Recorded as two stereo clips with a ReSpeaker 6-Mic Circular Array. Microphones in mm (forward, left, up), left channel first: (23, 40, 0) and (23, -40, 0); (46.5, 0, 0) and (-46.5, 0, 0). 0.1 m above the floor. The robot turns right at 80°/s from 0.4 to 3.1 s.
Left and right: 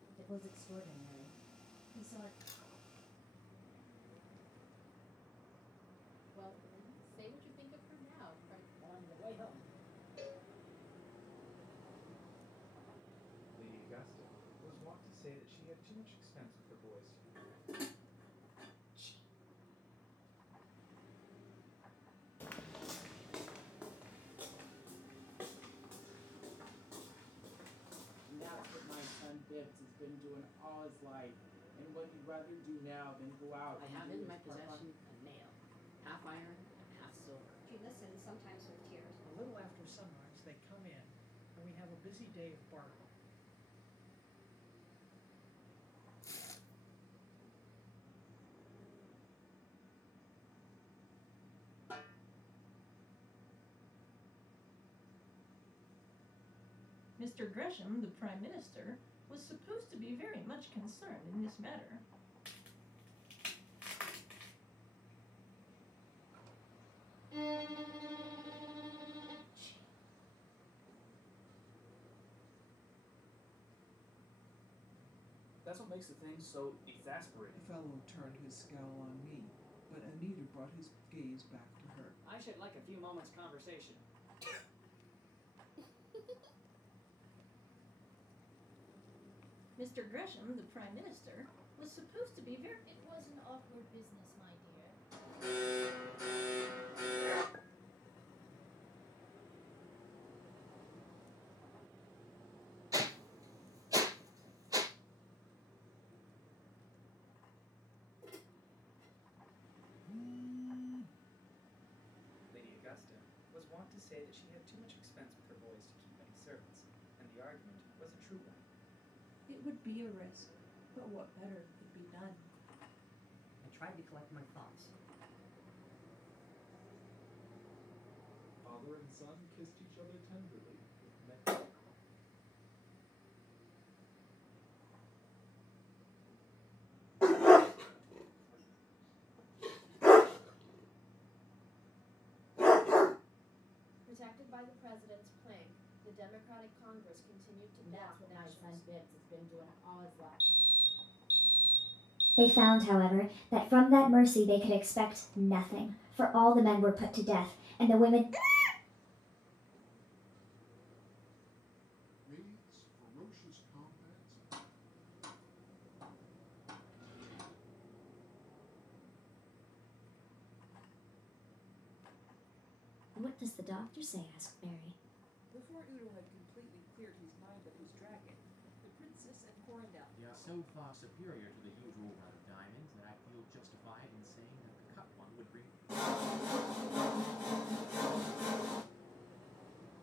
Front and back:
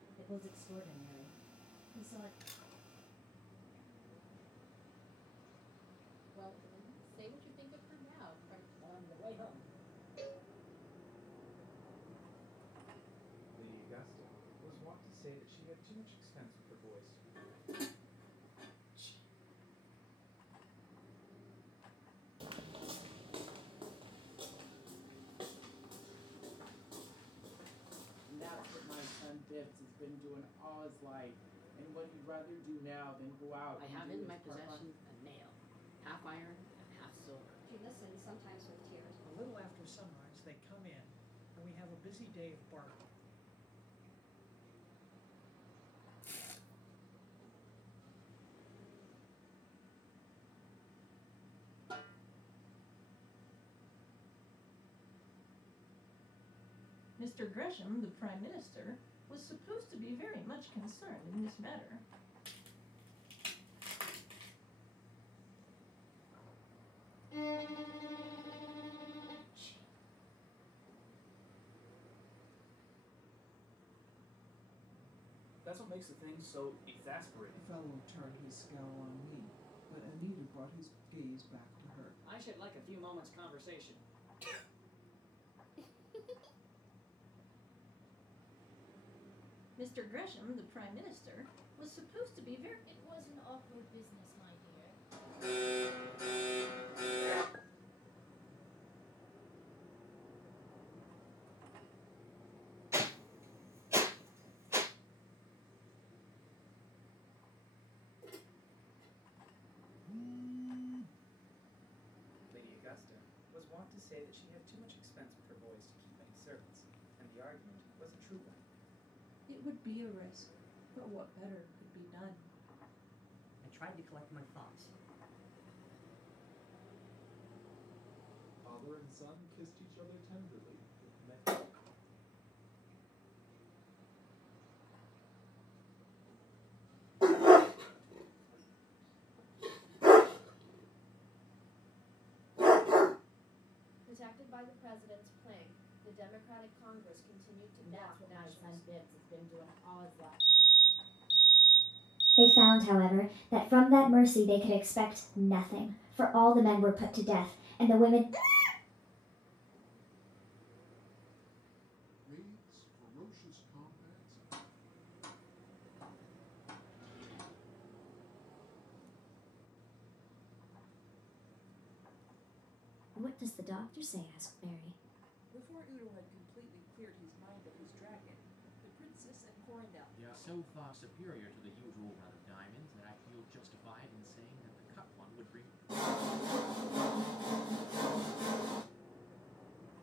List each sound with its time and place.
0.2 s a woman speaking: 10° right, 3 m; by 2.3 s 140° left, 3 m
2.4 s a camera shutter: 85° left, 0.7 m; by 2.7 s 105° left, 0.7 m
6.3 s a woman speaking: 145° right, 4.5 m
8.8 s a man speaking: 145° right, 4 m
10.2 s a cowbell: 125° right, 2.5 m
13.6 s a man speaking: 160° right, 1.9 m
17.4 s dishes clattering: 155° right, 4 m
18.9 s whispering: 40° right, 1.4 m
22.4 s footsteps: 155° left, 0.5 m; by 29.3 s 145° right, 4 m
28.3 s a woman speaking: 120° right, 3 m
33.8 s a man speaking: 115° right, 1.5 m
37.7 s a woman speaking: 175° right, 1.7 m
39.2 s a man speaking: 90° right, 1.5 m
46.2 s tearing paper: 60° left, 0.5 m
51.9 s a snare drum: 155° right, 2 m
57.2 s a woman speaking: 40° right, 1.7 m
62.5 s a crack: 165° right, 1.8 m
67.3 s a violin: 50° right, 0.6 m
69.5 s whispering: 135° right, 3.5 m
75.7 s a man speaking: 115° right, 3 m
77.6 s a woman speaking: straight behind, 2 m
82.2 s a man speaking: 145° right, 3 m
84.4 s a cough: 115° right, 2.5 m
85.8 s a giggle: 95° right, 0.7 m
89.8 s a woman speaking: 130° right, 2 m
92.9 s a woman speaking: 50° right, 2 m
95.1 s an alarm: 125° right, 3.5 m
97.5 s a clink: 110° left, 1.2 m
102.9 s a whoosh: 125° right, 0.6 m
108.2 s dishes clattering: 125° right, 4 m
110.0 s a phone buzzing: 155° right, 3.5 m
112.5 s a man speaking: 170° right, 1.9 m
119.5 s a woman speaking: 145° right, 1.6 m
123.6 s a man speaking: 60° left, 1.5 m
128.6 s a man speaking: 145° right, 2.5 m
131.5 s a thud: 135° right, 1.2 m
137.2 s a dog barking: 170° left, 1.1 m
144.1 s a woman speaking: 120° right, 3.5 m
147.8 s a woman speaking: 70° right, 1.8 m
150.4 s a fire alarm: 120° right, 2.5 m
152.4 s a woman speaking: 120° right, 3.5 m
158.3 s a baby crying: 5° right, 0.9 m
162.2 s a man speaking: 175° right, 2 m
164.5 s tapping: 55° right, 1.1 m
166.9 s a drawer: 110° right, 2.5 m
173.2 s a woman speaking: 145° right, 1.7 m
175.5 s a woman speaking: 135° right, 1.6 m
180.2 s a man speaking: 75° left, 1.6 m
185.9 s sawing: 150° right, 4.5 m